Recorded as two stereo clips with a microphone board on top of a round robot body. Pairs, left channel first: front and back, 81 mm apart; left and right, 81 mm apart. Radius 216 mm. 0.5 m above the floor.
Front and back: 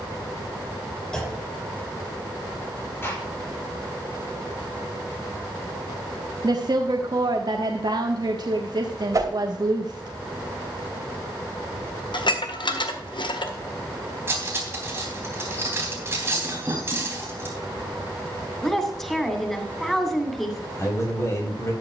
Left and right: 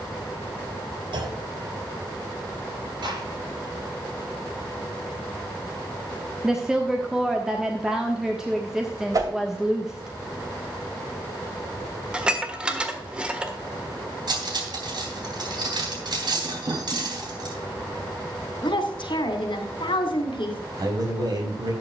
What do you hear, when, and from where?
1.1 s a clunk: 85° right, 4 m
3.0 s a gunshot: 60° right, 6 m
6.4 s a woman speaking: 170° right, 1.5 m
9.1 s a whoosh: 135° right, 2.5 m
12.1 s dishes clattering: 10° right, 1.6 m
14.3 s cutlery clinking: 120° right, 3.5 m
18.6 s a woman speaking: 85° left, 3 m
20.8 s a man speaking: 55° right, 5 m